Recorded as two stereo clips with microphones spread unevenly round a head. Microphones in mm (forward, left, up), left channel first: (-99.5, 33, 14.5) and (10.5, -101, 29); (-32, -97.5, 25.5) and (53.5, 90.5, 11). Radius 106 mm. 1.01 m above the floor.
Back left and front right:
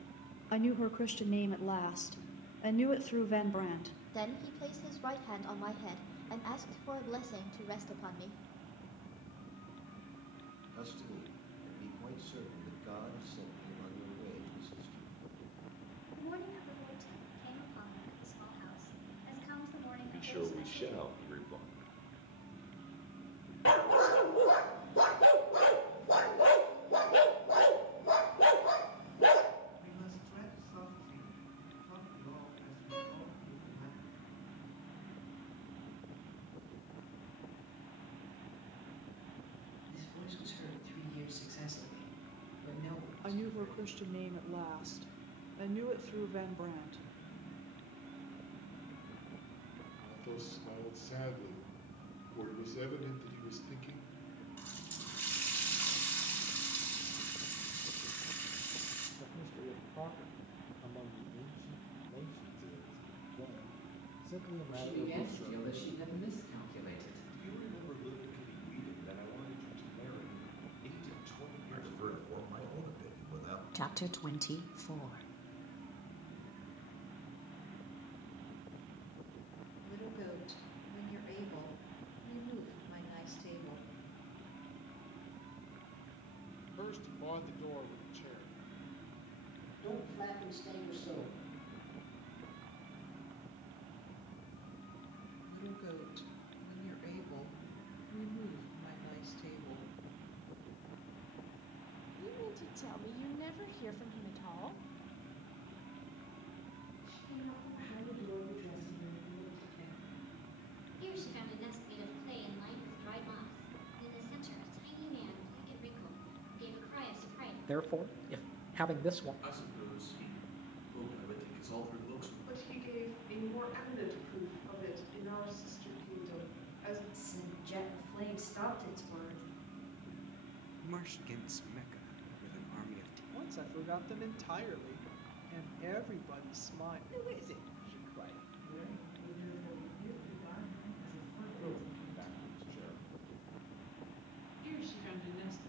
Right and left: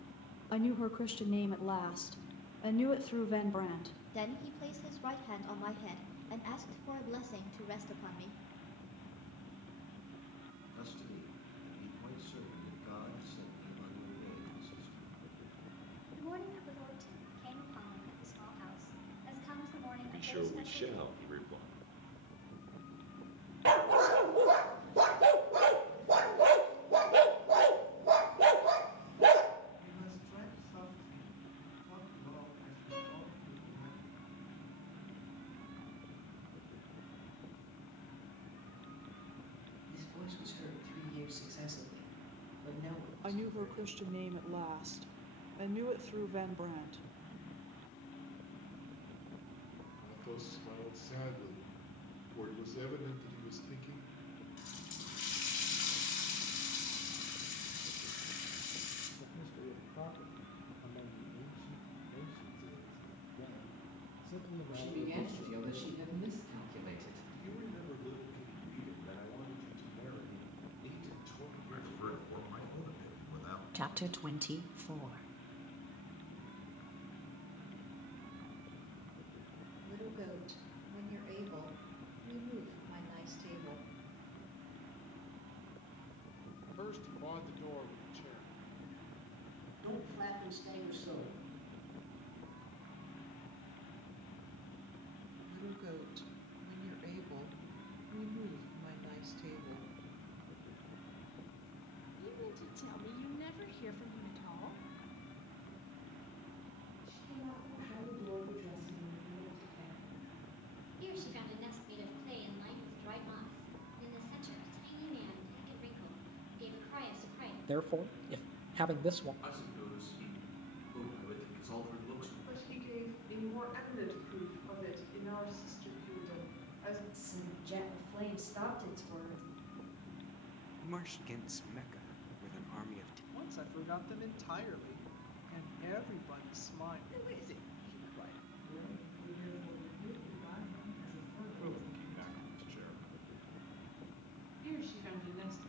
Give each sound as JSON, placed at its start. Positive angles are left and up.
{"t": 0.5, "sound": "a woman speaking", "azimuth_deg": 180, "distance_m": 0.8}
{"t": 4.1, "sound": "a woman speaking", "azimuth_deg": -170, "distance_m": 1.2}
{"t": 10.7, "sound": "a man speaking", "azimuth_deg": -110, "distance_m": 2.0}
{"t": 16.2, "sound": "a woman speaking", "azimuth_deg": 155, "distance_m": 2.5}
{"t": 20.0, "sound": "a man speaking", "azimuth_deg": 50, "distance_m": 1.1}
{"t": 23.6, "sound": "a dog barking", "azimuth_deg": 105, "distance_m": 0.8}
{"t": 29.8, "sound": "a man speaking", "azimuth_deg": 170, "distance_m": 7.0}
{"t": 32.9, "sound": "a violin", "azimuth_deg": 130, "distance_m": 8.0}
{"t": 39.9, "sound": "a man speaking", "azimuth_deg": 130, "distance_m": 6.0}
{"t": 43.2, "sound": "a woman speaking", "azimuth_deg": 10, "distance_m": 0.7}
{"t": 50.0, "sound": "a man speaking", "azimuth_deg": 180, "distance_m": 2.5}
{"t": 54.6, "sound": "a running tap", "azimuth_deg": -150, "distance_m": 3.0}
{"t": 59.2, "sound": "a man speaking", "azimuth_deg": -160, "distance_m": 1.0}
{"t": 64.7, "sound": "a man speaking", "azimuth_deg": 115, "distance_m": 2.5}
{"t": 67.3, "sound": "a man speaking", "azimuth_deg": 175, "distance_m": 3.0}
{"t": 71.7, "sound": "a man speaking", "azimuth_deg": -105, "distance_m": 2.5}
{"t": 73.7, "sound": "a woman speaking", "azimuth_deg": 115, "distance_m": 0.8}
{"t": 79.8, "sound": "a woman speaking", "azimuth_deg": 120, "distance_m": 3.0}
{"t": 86.8, "sound": "a man speaking", "azimuth_deg": 180, "distance_m": 1.2}
{"t": 89.8, "sound": "a man speaking", "azimuth_deg": 60, "distance_m": 4.0}
{"t": 95.5, "sound": "a woman speaking", "azimuth_deg": 105, "distance_m": 1.4}
{"t": 102.2, "sound": "a woman speaking", "azimuth_deg": -160, "distance_m": 1.3}
{"t": 107.0, "sound": "a woman speaking", "azimuth_deg": 130, "distance_m": 4.5}
{"t": 111.0, "sound": "a woman speaking", "azimuth_deg": 115, "distance_m": 4.5}
{"t": 117.7, "sound": "a man speaking", "azimuth_deg": 35, "distance_m": 0.6}
{"t": 119.4, "sound": "a man speaking", "azimuth_deg": 160, "distance_m": 8.0}
{"t": 122.5, "sound": "a woman speaking", "azimuth_deg": 165, "distance_m": 7.0}
{"t": 127.1, "sound": "a woman speaking", "azimuth_deg": 130, "distance_m": 6.0}
{"t": 130.8, "sound": "a man speaking", "azimuth_deg": -20, "distance_m": 0.6}
{"t": 133.3, "sound": "a woman speaking", "azimuth_deg": -100, "distance_m": 0.9}
{"t": 137.1, "sound": "a man speaking", "azimuth_deg": -90, "distance_m": 0.8}
{"t": 138.6, "sound": "a woman speaking", "azimuth_deg": 170, "distance_m": 7.5}
{"t": 141.6, "sound": "a man speaking", "azimuth_deg": 55, "distance_m": 1.7}
{"t": 144.6, "sound": "a woman speaking", "azimuth_deg": 140, "distance_m": 7.0}